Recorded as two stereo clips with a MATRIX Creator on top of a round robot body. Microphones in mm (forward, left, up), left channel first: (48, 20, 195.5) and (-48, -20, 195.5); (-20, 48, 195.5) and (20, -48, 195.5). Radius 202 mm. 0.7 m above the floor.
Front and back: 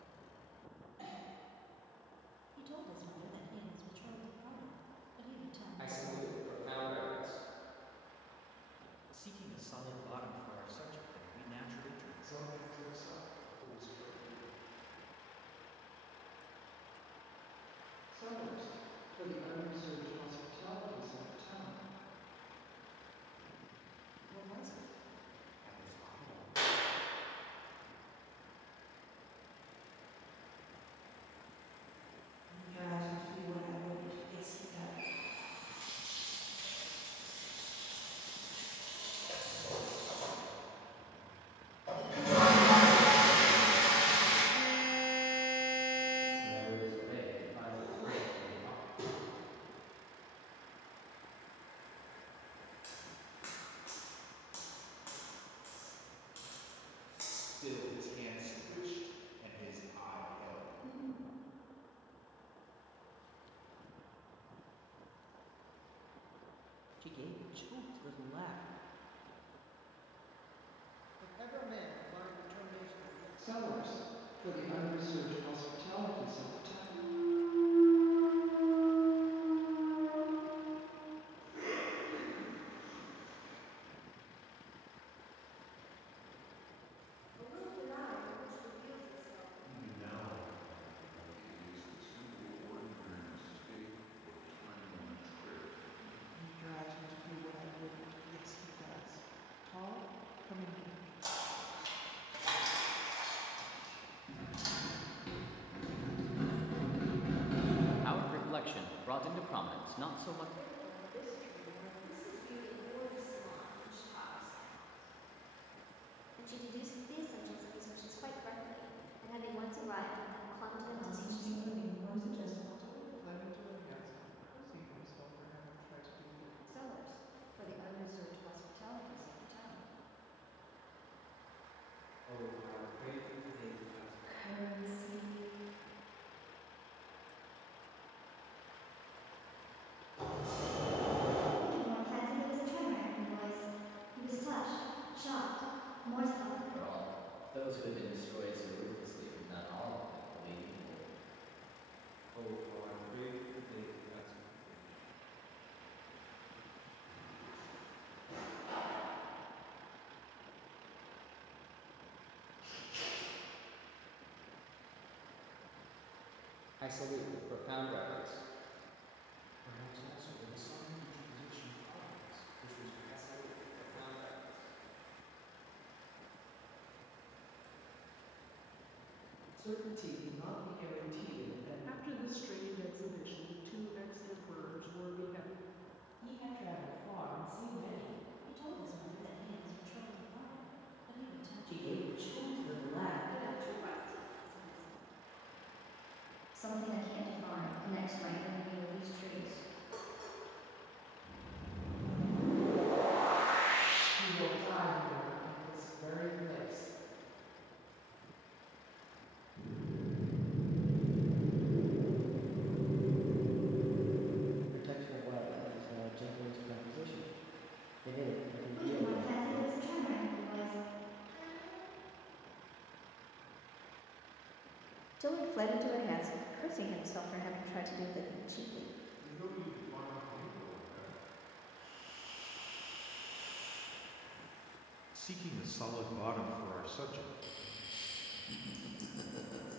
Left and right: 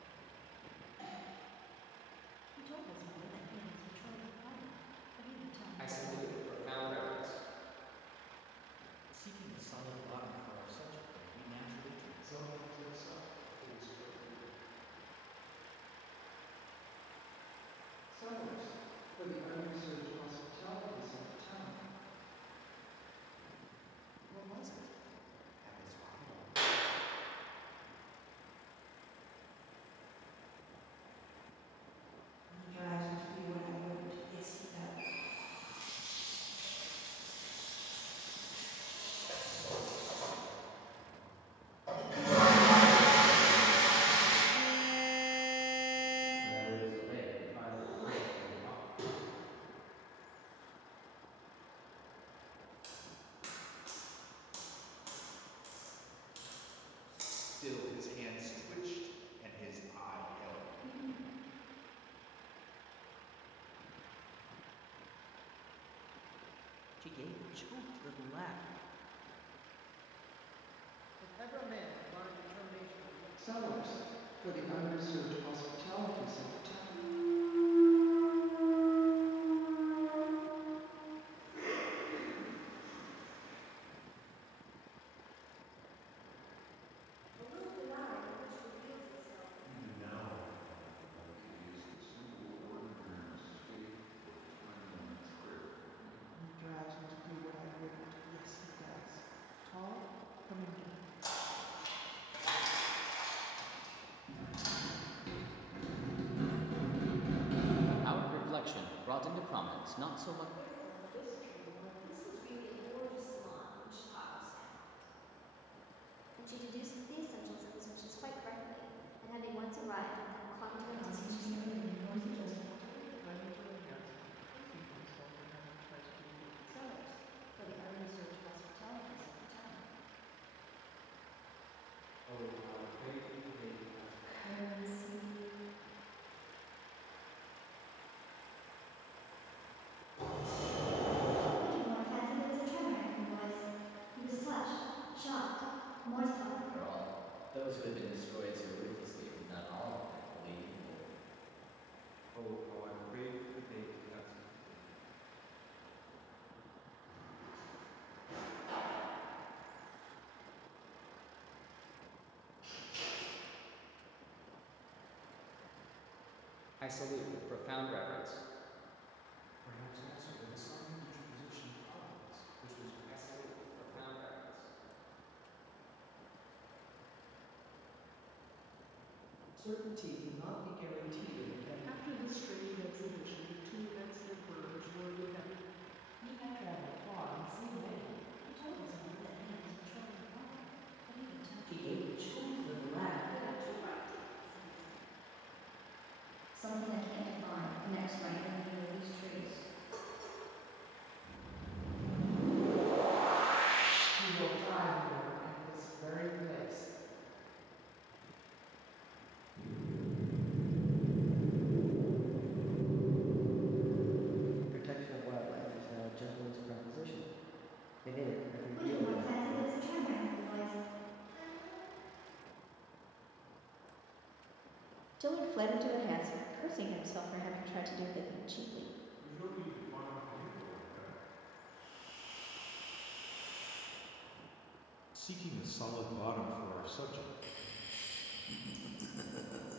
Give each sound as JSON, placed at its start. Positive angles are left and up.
{"t": 1.0, "sound": "a clink", "azimuth_deg": 175, "distance_m": 1.3}
{"t": 2.6, "sound": "a woman speaking", "azimuth_deg": -175, "distance_m": 0.7}
{"t": 5.8, "sound": "a man speaking", "azimuth_deg": -160, "distance_m": 1.4}
{"t": 9.1, "sound": "a man speaking", "azimuth_deg": -60, "distance_m": 0.7}
{"t": 12.2, "sound": "a man speaking", "azimuth_deg": -60, "distance_m": 2.0}
{"t": 18.1, "sound": "a woman speaking", "azimuth_deg": 175, "distance_m": 1.5}
{"t": 24.3, "sound": "a man speaking", "azimuth_deg": -35, "distance_m": 0.8}
{"t": 26.6, "sound": "a clap", "azimuth_deg": -30, "distance_m": 1.1}
{"t": 32.5, "sound": "a woman speaking", "azimuth_deg": -80, "distance_m": 1.6}
{"t": 35.0, "sound": "a running tap", "azimuth_deg": 165, "distance_m": 0.8}
{"t": 39.3, "sound": "a toilet flushing", "azimuth_deg": 50, "distance_m": 0.5}
{"t": 44.5, "sound": "a buzzer", "azimuth_deg": 150, "distance_m": 1.6}
{"t": 46.4, "sound": "a man speaking", "azimuth_deg": -125, "distance_m": 1.4}
{"t": 47.7, "sound": "throat clearing", "azimuth_deg": -90, "distance_m": 0.9}
{"t": 52.8, "sound": "a dropped coin", "azimuth_deg": -50, "distance_m": 0.7}
{"t": 57.6, "sound": "a man speaking", "azimuth_deg": -160, "distance_m": 0.9}
{"t": 60.7, "sound": "a giggle", "azimuth_deg": -80, "distance_m": 1.2}
{"t": 67.0, "sound": "a woman speaking", "azimuth_deg": -155, "distance_m": 0.5}
{"t": 71.2, "sound": "a man speaking", "azimuth_deg": -140, "distance_m": 0.6}
{"t": 73.4, "sound": "a woman speaking", "azimuth_deg": -160, "distance_m": 1.7}
{"t": 76.9, "sound": "a clunk", "azimuth_deg": -145, "distance_m": 0.7}
{"t": 81.4, "sound": "a cough", "azimuth_deg": 175, "distance_m": 2.0}
{"t": 87.4, "sound": "a woman speaking", "azimuth_deg": -35, "distance_m": 1.6}
{"t": 89.7, "sound": "a man speaking", "azimuth_deg": -65, "distance_m": 1.5}
{"t": 91.3, "sound": "a man speaking", "azimuth_deg": -75, "distance_m": 0.9}
{"t": 96.3, "sound": "a woman speaking", "azimuth_deg": -70, "distance_m": 0.6}
{"t": 101.2, "sound": "knocking", "azimuth_deg": 155, "distance_m": 0.9}
{"t": 104.3, "sound": "cutlery clinking", "azimuth_deg": -60, "distance_m": 0.8}
{"t": 108.0, "sound": "a man speaking", "azimuth_deg": -50, "distance_m": 0.5}
{"t": 110.6, "sound": "a woman speaking", "azimuth_deg": 125, "distance_m": 1.0}
{"t": 112.0, "sound": "a woman speaking", "azimuth_deg": -155, "distance_m": 1.6}
{"t": 116.4, "sound": "a woman speaking", "azimuth_deg": 70, "distance_m": 0.8}
{"t": 120.8, "sound": "a woman speaking", "azimuth_deg": -60, "distance_m": 1.7}
{"t": 122.8, "sound": "a woman speaking", "azimuth_deg": 40, "distance_m": 1.0}
{"t": 126.7, "sound": "a woman speaking", "azimuth_deg": 160, "distance_m": 0.8}
{"t": 132.3, "sound": "a man speaking", "azimuth_deg": -95, "distance_m": 2.0}
{"t": 134.3, "sound": "a woman speaking", "azimuth_deg": 165, "distance_m": 1.2}
{"t": 140.2, "sound": "a sliding door", "azimuth_deg": 105, "distance_m": 0.5}
{"t": 141.6, "sound": "a woman speaking", "azimuth_deg": 165, "distance_m": 1.2}
{"t": 146.6, "sound": "a man speaking", "azimuth_deg": -125, "distance_m": 1.2}
{"t": 152.3, "sound": "a man speaking", "azimuth_deg": -135, "distance_m": 0.9}
{"t": 157.1, "sound": "a drawer", "azimuth_deg": -30, "distance_m": 1.2}
{"t": 162.6, "sound": "scissors", "azimuth_deg": -15, "distance_m": 1.4}
{"t": 166.8, "sound": "a man speaking", "azimuth_deg": -160, "distance_m": 0.5}
{"t": 169.6, "sound": "a man speaking", "azimuth_deg": 165, "distance_m": 0.9}
{"t": 173.1, "sound": "a man speaking", "azimuth_deg": -115, "distance_m": 1.0}
{"t": 179.6, "sound": "a man speaking", "azimuth_deg": -40, "distance_m": 1.5}
{"t": 181.9, "sound": "a woman speaking", "azimuth_deg": -30, "distance_m": 0.8}
{"t": 186.2, "sound": "a woman speaking", "azimuth_deg": 15, "distance_m": 1.0}
{"t": 188.5, "sound": "a woman speaking", "azimuth_deg": -105, "distance_m": 1.5}
{"t": 191.7, "sound": "a woman speaking", "azimuth_deg": -20, "distance_m": 2.0}
{"t": 193.2, "sound": "a woman speaking", "azimuth_deg": 145, "distance_m": 1.1}
{"t": 196.6, "sound": "a woman speaking", "azimuth_deg": -35, "distance_m": 0.9}
{"t": 199.9, "sound": "dishes clattering", "azimuth_deg": -115, "distance_m": 0.7}
{"t": 201.2, "sound": "a whoosh", "azimuth_deg": -45, "distance_m": 0.7}
{"t": 204.2, "sound": "a woman speaking", "azimuth_deg": -20, "distance_m": 1.4}
{"t": 209.6, "sound": "breathing", "azimuth_deg": -20, "distance_m": 1.9}
{"t": 214.7, "sound": "a man speaking", "azimuth_deg": -170, "distance_m": 0.6}
{"t": 218.7, "sound": "a woman speaking", "azimuth_deg": -80, "distance_m": 1.6}
{"t": 221.3, "sound": "a child speaking", "azimuth_deg": -65, "distance_m": 1.4}
{"t": 225.2, "sound": "a woman speaking", "azimuth_deg": -35, "distance_m": 0.6}
{"t": 229.2, "sound": "a man speaking", "azimuth_deg": -90, "distance_m": 1.9}
{"t": 231.7, "sound": "a hiss", "azimuth_deg": -175, "distance_m": 1.1}
{"t": 235.2, "sound": "a man speaking", "azimuth_deg": 100, "distance_m": 0.5}
{"t": 237.4, "sound": "laughter", "azimuth_deg": 45, "distance_m": 0.6}